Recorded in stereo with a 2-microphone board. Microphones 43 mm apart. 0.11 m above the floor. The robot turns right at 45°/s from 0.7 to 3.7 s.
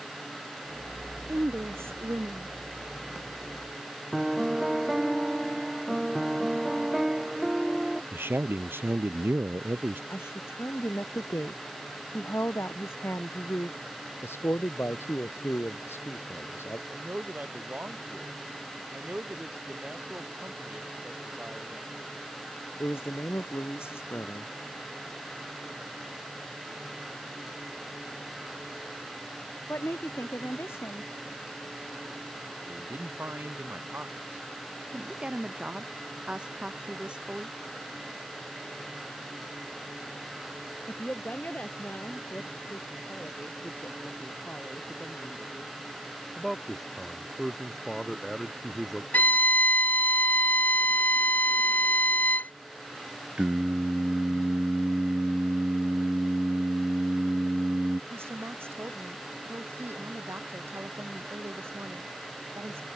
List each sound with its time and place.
1.3 s a woman speaking: 120° right; by 2.5 s 60° right
4.1 s a piano: 5° right (ahead or behind)
8.1 s a man speaking: 60° right (ahead or behind)
10.1 s a woman speaking: 75° left (ahead or behind)
14.2 s a man speaking: 70° left (ahead or behind)
16.9 s a man speaking: 40° right (ahead or behind)
22.8 s a man speaking: 75° left (ahead or behind)
29.7 s a woman speaking: 70° left (ahead or behind)
32.6 s a man speaking: 55° right (ahead or behind)
34.9 s a woman speaking: 20° right (ahead or behind)
40.9 s a woman speaking: 45° left (ahead or behind)
46.4 s a man speaking: centre (ahead or behind)
49.1 s a violin: 50° left (ahead or behind)
53.4 s singing: 30° right (ahead or behind)
58.1 s a woman speaking: 65° right (ahead or behind)